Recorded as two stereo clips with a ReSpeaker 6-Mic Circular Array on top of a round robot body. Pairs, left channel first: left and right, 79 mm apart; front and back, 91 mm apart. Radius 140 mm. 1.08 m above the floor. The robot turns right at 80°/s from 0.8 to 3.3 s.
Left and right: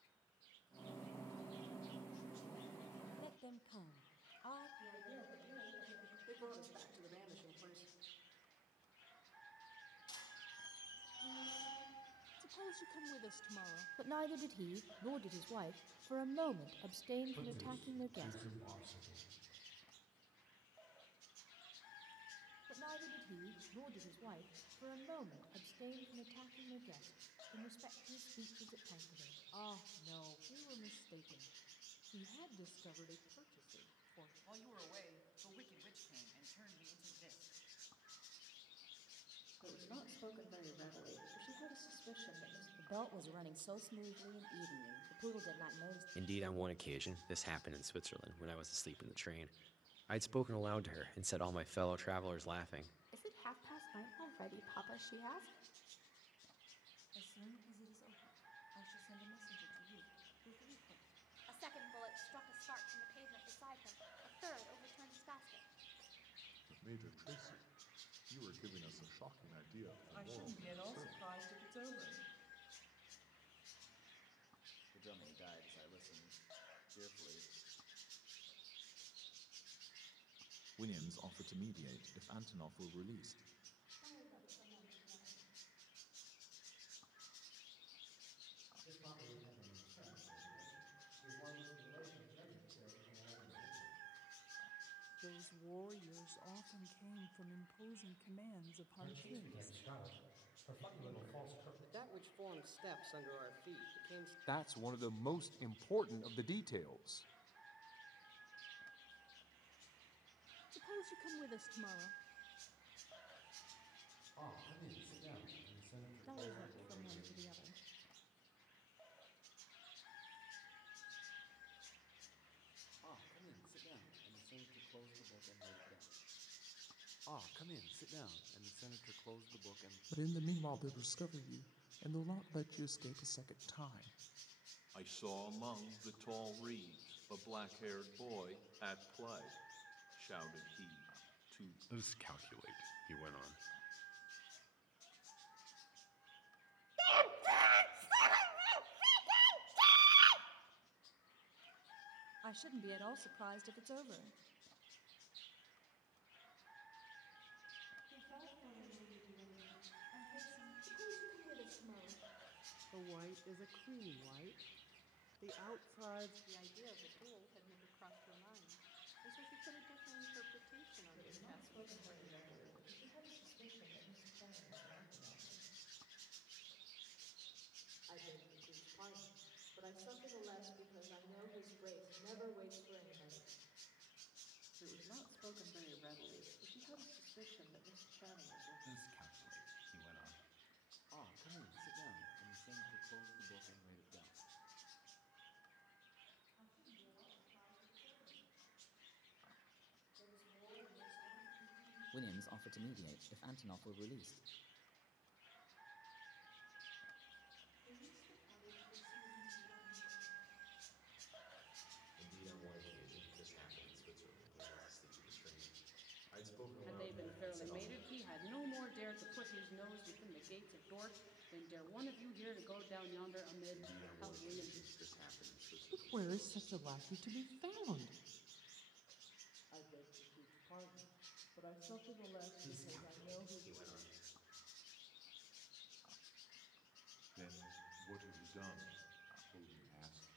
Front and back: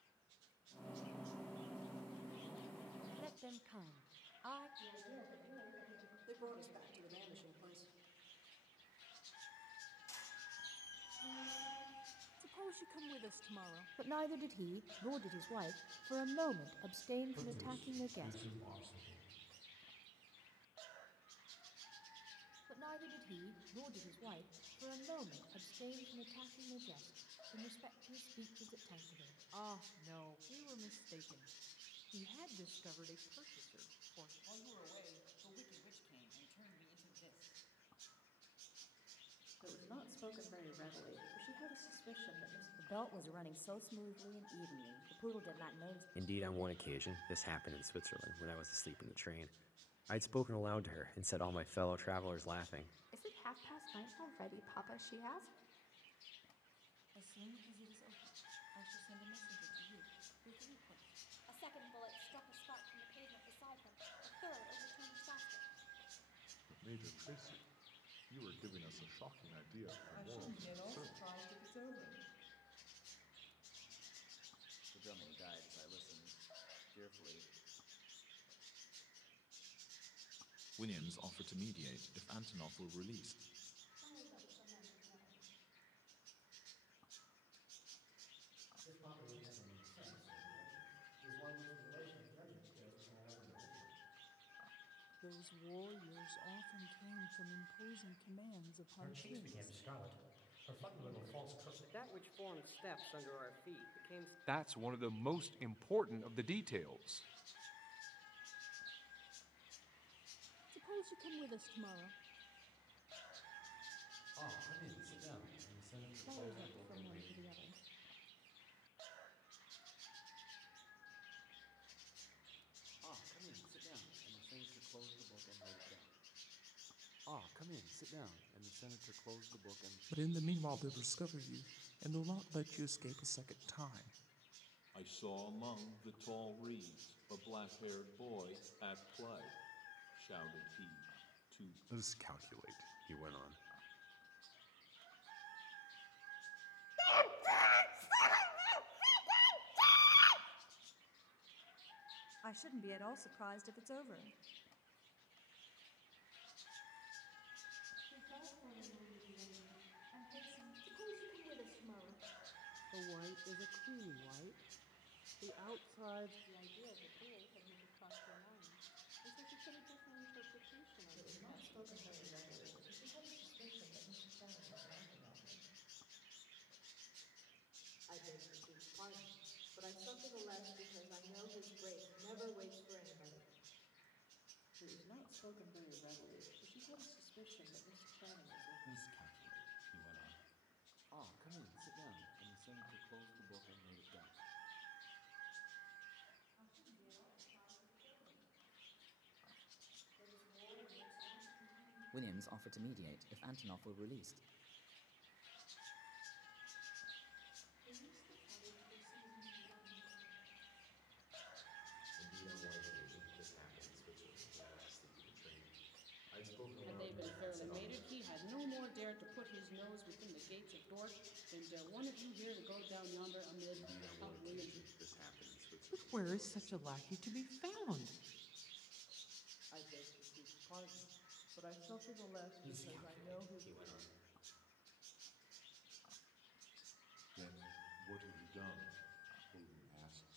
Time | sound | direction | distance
3.2 | a woman speaking | 90° left | 0.7 m
4.8 | a woman speaking | 165° right | 7 m
6.3 | a woman speaking | 165° right | 4 m
10.1 | a squeak | 60° left | 1.4 m
12.4 | a woman speaking | 110° left | 0.7 m
14.0 | a woman speaking | 125° right | 0.6 m
17.4 | a man speaking | 160° left | 4.5 m
22.7 | a woman speaking | 135° right | 1.8 m
29.5 | a woman speaking | 105° left | 1.3 m
34.5 | a man speaking | straight ahead | 2 m
39.6 | a woman speaking | 65° left | 3 m
42.8 | a woman speaking | 70° right | 1.2 m
46.1 | a man speaking | 5° right | 0.6 m
53.1 | a woman speaking | 55° left | 1.5 m
57.1 | a woman speaking | 140° left | 1.9 m
61.5 | a woman speaking | 10° right | 1.6 m
66.7 | a man speaking | 135° right | 1.3 m
70.1 | a woman speaking | 5° left | 2.5 m
74.9 | a man speaking | 55° left | 1.6 m
80.8 | a man speaking | 90° right | 1.1 m
84.0 | a woman speaking | 140° right | 6.5 m
88.8 | a man speaking | 130° left | 8 m
95.2 | a woman speaking | 30° left | 0.6 m
99.0 | a man speaking | 90° left | 7 m
101.8 | a man speaking | 75° right | 1.4 m
104.5 | a man speaking | 100° left | 0.6 m
110.7 | a woman speaking | 170° right | 0.5 m
114.4 | a man speaking | 90° left | 5.5 m
116.2 | a woman speaking | 175° right | 1.2 m
123.0 | a man speaking | 75° left | 2.5 m
127.3 | a man speaking | 150° left | 1.0 m
130.1 | a woman speaking | 125° left | 0.6 m
134.9 | a man speaking | 10° left | 1.3 m
141.9 | a man speaking | 155° left | 0.8 m
147.0 | a scream | 55° right | 1.1 m
152.4 | a woman speaking | 60° right | 1.0 m
158.1 | a woman speaking | 150° right | 8 m
160.8 | a woman speaking | 105° right | 2 m
162.9 | a woman speaking | 150° right | 0.7 m
166.5 | a woman speaking | 5° left | 1.9 m
171.2 | a woman speaking | 130° left | 5.5 m
178.1 | a woman speaking | 130° right | 4.5 m
184.8 | a woman speaking | 20° left | 2.5 m
188.8 | a man speaking | 10° right | 2.0 m
191.1 | a man speaking | 135° left | 1.5 m
196.6 | a woman speaking | 160° left | 7.5 m
200.2 | a woman speaking | 75° left | 7.5 m
202.1 | a man speaking | 125° left | 0.7 m
207.8 | a woman speaking | 135° left | 4.5 m
212.2 | a man speaking | 50° left | 4.5 m
216.9 | a woman speaking | 165° left | 2.0 m
223.7 | a man speaking | 60° left | 2.5 m
225.9 | a woman speaking | 85° right | 0.9 m
229.7 | a woman speaking | 85° left | 1.9 m
232.6 | a man speaking | 170° right | 5 m
237.4 | a man speaking | 165° right | 2.5 m